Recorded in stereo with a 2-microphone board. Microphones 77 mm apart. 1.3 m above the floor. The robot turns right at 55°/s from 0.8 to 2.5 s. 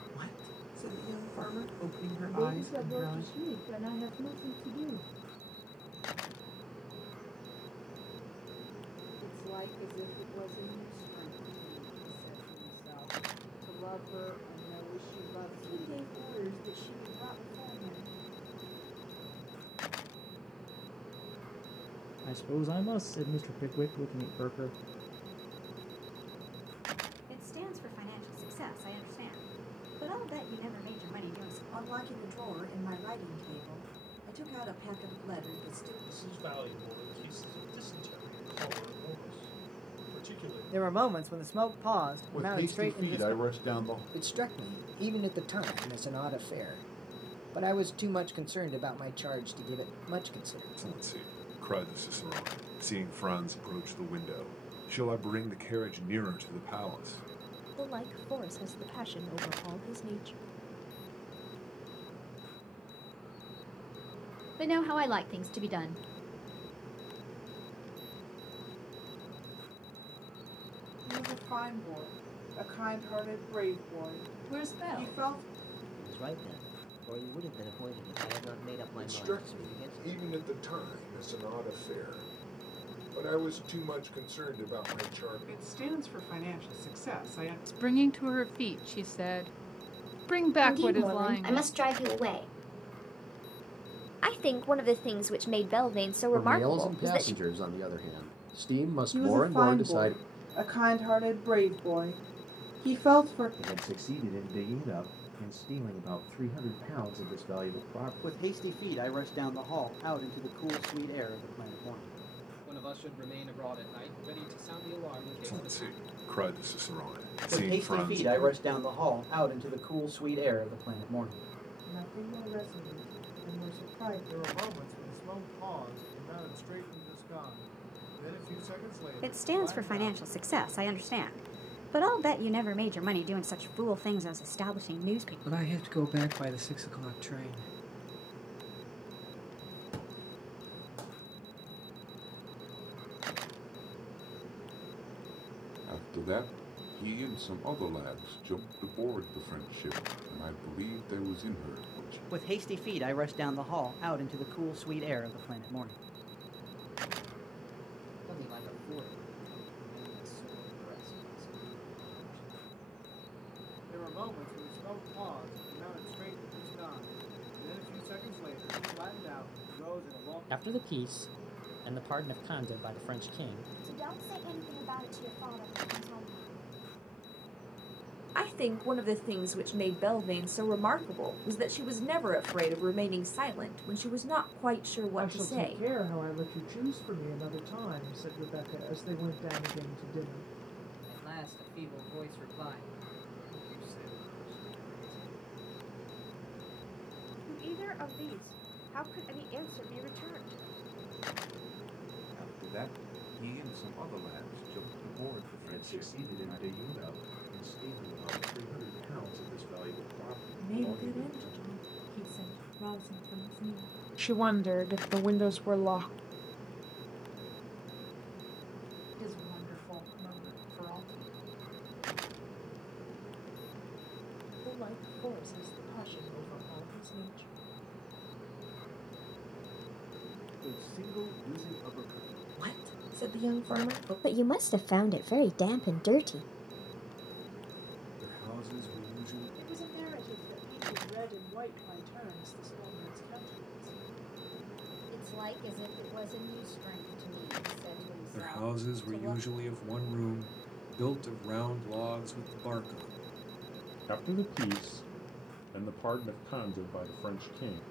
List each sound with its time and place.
0.1 s a woman speaking: 110° left, 2.5 m; by 3.2 s 155° right, 2.5 m
2.2 s a woman speaking: 10° right (ahead or behind), 2.5 m; by 5.0 s 25° right (ahead or behind), 2.5 m
9.2 s a woman speaking: 75° left (ahead or behind), 1.2 m
15.5 s a woman speaking: 40° right (ahead or behind), 3.5 m
22.2 s a man speaking: 40° left (ahead or behind), 0.6 m
27.3 s a woman speaking: 35° right (ahead or behind), 1.8 m
31.7 s a woman speaking: 40° right (ahead or behind), 3.5 m
36.0 s a man speaking: 75° right (ahead or behind), 1.9 m
40.7 s a man speaking: 30° right (ahead or behind), 0.7 m
42.3 s a man speaking: 80° left, 1.2 m
44.1 s a man speaking: 75° right (ahead or behind), 0.9 m
50.8 s a man speaking: 30° right (ahead or behind), 1.2 m
57.8 s a woman speaking: centre (ahead or behind), 0.7 m
64.6 s a woman speaking: 15° right (ahead or behind), 1.0 m
71.1 s a woman speaking: 20° right (ahead or behind), 3 m
74.5 s a woman speaking: 5° right (ahead or behind), 2.5 m
76.0 s a man speaking: 15° left (ahead or behind), 0.9 m
79.0 s a man speaking: 60° right (ahead or behind), 2.5 m
85.5 s a woman speaking: 10° right (ahead or behind), 3.5 m
87.7 s a woman speaking: 10° left (ahead or behind), 0.5 m
90.6 s a woman speaking: 10° right (ahead or behind), 2.5 m
94.2 s a woman speaking: 15° left (ahead or behind), 0.6 m
96.3 s a man speaking: 70° right (ahead or behind), 0.9 m
99.1 s a woman speaking: 55° right (ahead or behind), 2.5 m
103.6 s a man speaking: 30° right (ahead or behind), 1.1 m
108.2 s a man speaking: 55° left (ahead or behind), 1.0 m
112.7 s a man speaking: 15° right (ahead or behind), 1.7 m
115.4 s a man speaking: 30° right (ahead or behind), 1.2 m
117.5 s a man speaking: 70° right (ahead or behind), 2 m
121.9 s a woman speaking: 60° right (ahead or behind), 3 m
124.3 s a man speaking: 35° right (ahead or behind), 1.7 m
129.2 s a woman speaking: 35° right (ahead or behind), 0.8 m
135.4 s a man speaking: 10° right (ahead or behind), 1.2 m
139.9 s an explosion: 35° right (ahead or behind), 3 m
145.9 s a man speaking: 70° right (ahead or behind), 1.5 m
152.3 s a man speaking: 5° right (ahead or behind), 0.8 m
158.3 s a man speaking: 55° right (ahead or behind), 3.5 m
163.9 s a man speaking: 25° right (ahead or behind), 2 m
170.5 s a man speaking: 70° right (ahead or behind), 0.6 m
173.8 s a woman speaking: 45° right (ahead or behind), 1.6 m
178.3 s a woman speaking: 25° right (ahead or behind), 1.1 m
185.2 s a woman speaking: 60° right (ahead or behind), 1.0 m
191.1 s a man speaking: 15° right (ahead or behind), 3 m
197.5 s a woman speaking: 20° left (ahead or behind), 1.1 m
202.4 s a man speaking: 30° right (ahead or behind), 1.5 m
205.6 s a man speaking: 20° right (ahead or behind), 3.5 m
210.6 s a woman speaking: 20° left (ahead or behind), 1.3 m
214.2 s a woman speaking: 5° right (ahead or behind), 0.6 m
219.2 s a woman speaking: 45° right (ahead or behind), 4.5 m
224.6 s a woman speaking: 75° left (ahead or behind), 1.5 m
230.6 s a man speaking: 20° right (ahead or behind), 1.4 m
232.6 s a woman speaking: 70° right (ahead or behind), 1.7 m
234.2 s a woman speaking: 55° left (ahead or behind), 0.6 m
238.2 s a man speaking: 75° right (ahead or behind), 2 m
239.6 s a woman speaking: 55° right (ahead or behind), 1.5 m
245.1 s a woman speaking: 70° right (ahead or behind), 1.7 m
248.3 s a man speaking: centre (ahead or behind), 1.8 m
254.1 s a man speaking: 75° left (ahead or behind), 0.8 m